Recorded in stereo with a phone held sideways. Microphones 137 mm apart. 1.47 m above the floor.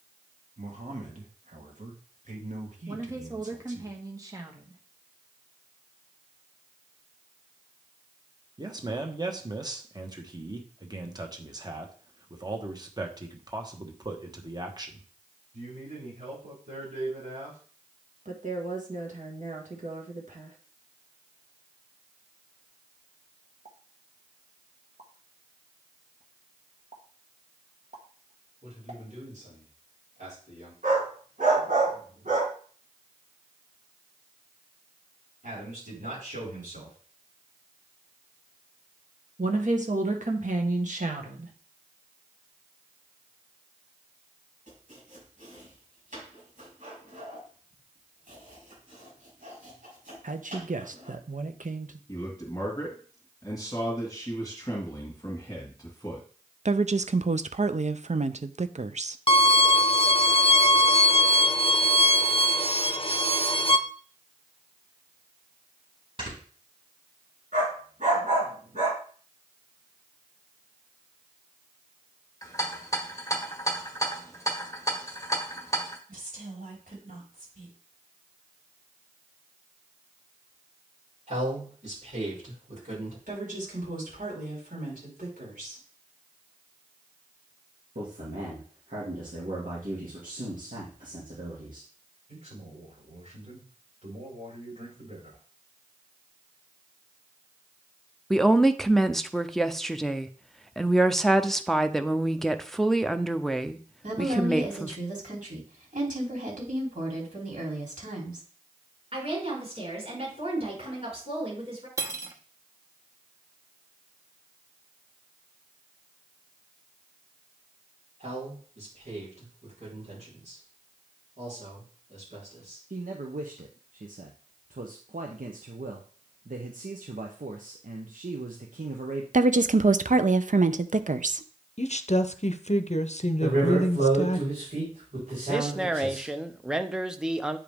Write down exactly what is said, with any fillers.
Muhammad, however, paid no heed One of to his the older insults. companions shouted. "Yes, ma'am, yes, miss," answered he, again touching his hat, with all the respect he could possibly put into the action. "Do you need any help up there, David asked?" But there was no time now to go over the path. "What have you been doing, Sonny?" asked the young Adams did not show himself. One of his older companions shouted. Had she guessed that when it came to... He looked at Margaret and saw that she was trembling from head to foot. Beverages composed partly of fermented liquors. Still I could not speak. Hell is paved with good and... Beverages composed partly of fermented liquors. Both the men, hardened as they were by duties which soon sapped the sensibilities. Drink some more water, Washington. The more water you drink, the better. We only commenced work yesterday, and we are satisfied that when we get fully underway, Babylonia we can make... is a treeless country, and timber had to be imported from the earliest times. I ran down the stairs and met Thorndyke coming up slowly with his... Hell is paved with good intentions. Also, asbestos. She never wished it, she said. 'Twas quite against her will. They had seized her by force, and she was the king of Arabia. Beverages composed partly of fermented liquors. Each dusky figure seemed the a river flowed statue. To his feet with the sound. This narration renders the un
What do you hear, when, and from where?
0.6 s a man speaking: 65° right (ahead or behind), 1.8 m
2.9 s a woman speaking: 25° right (ahead or behind), 1.5 m
8.6 s a man speaking: 30° right (ahead or behind), 1.3 m
15.5 s a man speaking: 55° right (ahead or behind), 6.5 m
18.2 s a woman speaking: 65° right (ahead or behind), 1.9 m
23.6 s a pop: 55° right (ahead or behind), 1.5 m
28.6 s a man speaking: 65° right (ahead or behind), 5.5 m
30.8 s a dog barking: 80° right, 5.5 m
35.4 s a man speaking: 85° right, 5.5 m
39.4 s a woman speaking: 65° right (ahead or behind), 1.5 m
44.7 s chopping: 70° right (ahead or behind), 6 m
50.2 s a man speaking: 70° right (ahead or behind), 0.8 m
52.1 s a man speaking: 25° left (ahead or behind), 2 m
56.6 s a woman speaking: 55° right (ahead or behind), 0.5 m
59.3 s a violin: 45° left (ahead or behind), 0.7 m
66.2 s snoring: 40° right (ahead or behind), 4 m
67.5 s a dog barking: 75° right (ahead or behind), 5 m
72.4 s a rattle: 25° left (ahead or behind), 1.0 m
76.1 s a woman speaking: 85° right, 5 m
81.3 s a man speaking: 65° right (ahead or behind), 5.5 m
83.3 s a woman speaking: 85° right, 5 m
88.0 s a man speaking: 75° right (ahead or behind), 2.5 m
92.3 s a man speaking: 55° right (ahead or behind), 5.5 m
98.3 s a woman speaking: 5° left (ahead or behind), 0.5 m
104.0 s a woman speaking: 70° right (ahead or behind), 3.5 m
109.1 s a woman speaking: 50° right (ahead or behind), 5.5 m
112.0 s cutlery clinking: 20° right (ahead or behind), 1.0 m
118.2 s a man speaking: 60° right (ahead or behind), 4 m
122.9 s a man speaking: 75° right (ahead or behind), 0.8 m
129.3 s a woman speaking: 65° right (ahead or behind), 0.5 m
131.8 s a woman speaking: 55° left (ahead or behind), 0.6 m
133.4 s a man speaking: 80° right, 4 m
135.5 s a man speaking: 5° right (ahead or behind), 0.7 m